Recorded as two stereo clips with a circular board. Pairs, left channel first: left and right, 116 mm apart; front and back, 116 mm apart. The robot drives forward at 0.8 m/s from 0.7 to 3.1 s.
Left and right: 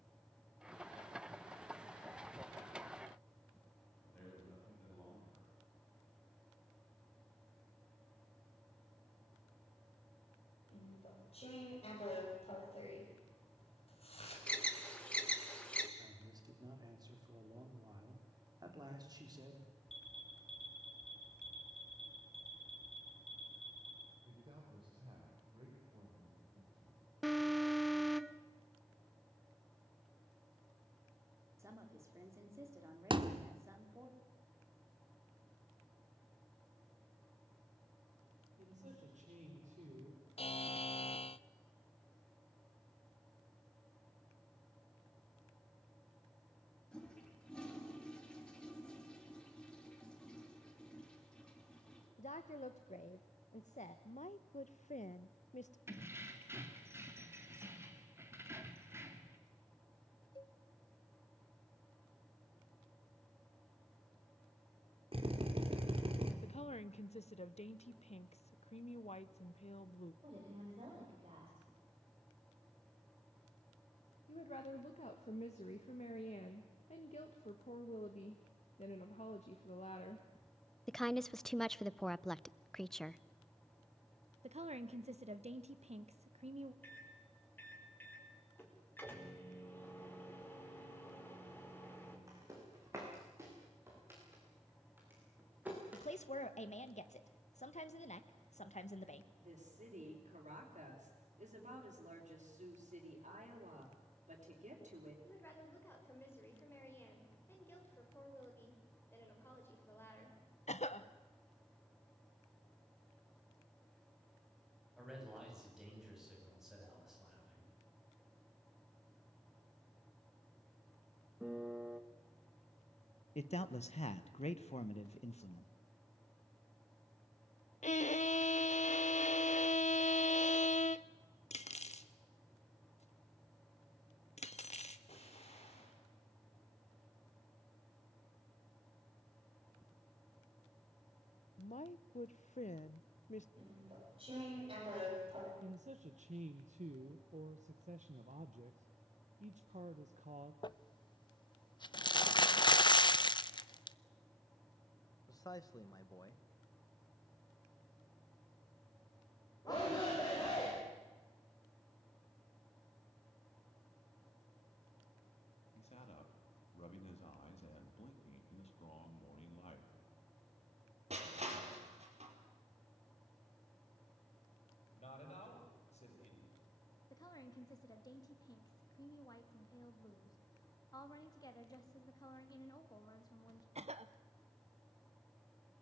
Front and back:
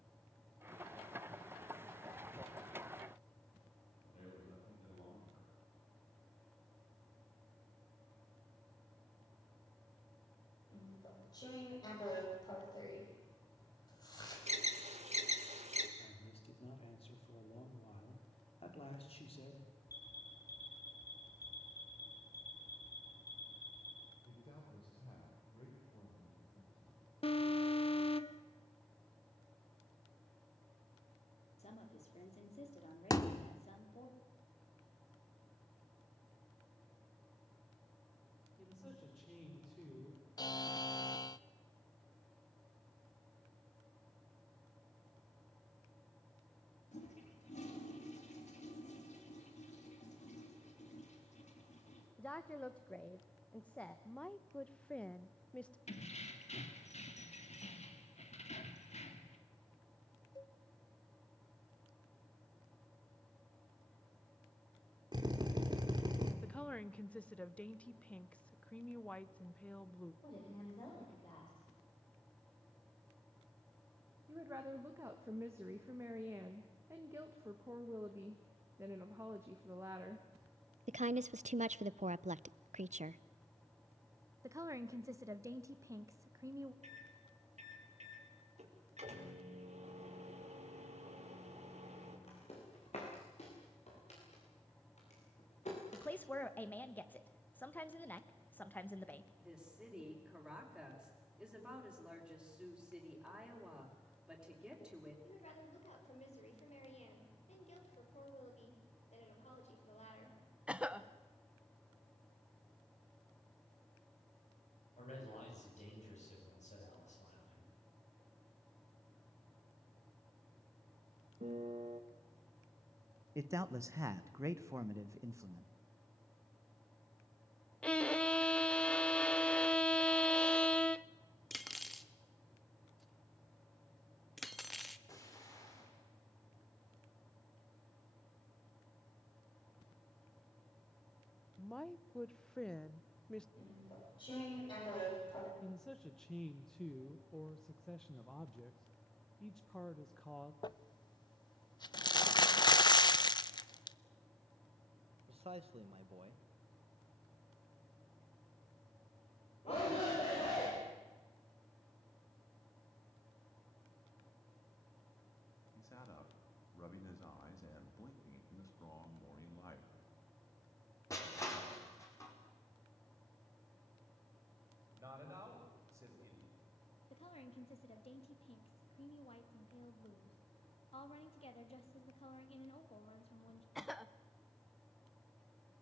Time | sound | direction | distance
4.0 | a man speaking | 15° left | 9.5 m
10.7 | chewing | 55° left | 6 m
14.5 | an alarm | 170° left | 2 m
16.0 | a man speaking | 35° right | 4 m
19.9 | an alarm | 60° left | 8.5 m
24.2 | a man speaking | 40° right | 5 m
27.2 | an alarm | straight ahead | 0.8 m
31.6 | a woman speaking | 25° right | 4 m
33.1 | a thud | 55° right | 1.3 m
38.6 | a man speaking | 70° right | 5 m
40.4 | a buzzer | 55° left | 0.6 m
46.9 | a toilet flushing | 10° left | 3.5 m
52.2 | a woman speaking | 80° left | 1.0 m
54.0 | a woman speaking | 80° left | 0.8 m
55.9 | keys jangling | 20° right | 2 m
60.4 | a cowbell | 50° left | 1.2 m
65.1 | a drill | 130° right | 2.5 m
66.4 | a woman speaking | 80° left | 1.0 m
70.2 | a woman speaking | 50° right | 6.5 m
74.3 | a woman speaking | 110° left | 1.8 m
80.9 | a woman speaking | 175° left | 0.6 m
84.4 | a woman speaking | 115° right | 1.0 m
86.8 | a microwave | 165° left | 4.5 m
92.3 | footsteps | 25° right | 10 m
95.9 | a woman speaking | 75° left | 1.7 m
99.4 | a woman speaking | 95° right | 5 m
105.2 | a woman speaking | 20° left | 6 m
110.7 | a cough | 100° left | 1.1 m
115.0 | a man speaking | 5° right | 10 m
121.4 | a piano | 170° right | 1.6 m
123.3 | a man speaking | 115° left | 1.2 m
127.8 | a violin | 80° left | 0.5 m
131.5 | cutlery clinking | 90° left | 1.1 m
135.1 | an explosion | 60° left | 4.5 m
141.6 | a woman speaking | 85° left | 0.6 m
143.6 | chewing | 45° right | 8.5 m
145.6 | a man speaking | 85° right | 1.1 m
150.6 | crumpling | 45° left | 0.5 m
155.3 | a man speaking | 150° left | 1.3 m
159.7 | a shout | 35° left | 7 m
165.8 | a man speaking | 65° left | 3 m
171.1 | crushing | 65° right | 4.5 m
174.9 | a man speaking | 115° left | 6 m
177.1 | a woman speaking | 30° left | 2.5 m
183.8 | a cough | 90° right | 0.8 m